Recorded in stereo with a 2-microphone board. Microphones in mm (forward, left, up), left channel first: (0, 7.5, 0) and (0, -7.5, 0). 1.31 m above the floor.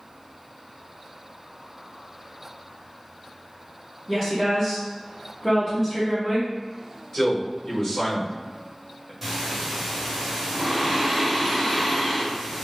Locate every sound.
4.1 s a woman speaking: 20° right (ahead or behind), 0.7 m
7.1 s a man speaking: 15° left (ahead or behind), 1.3 m
9.2 s breathing: 20° right (ahead or behind), 1.9 m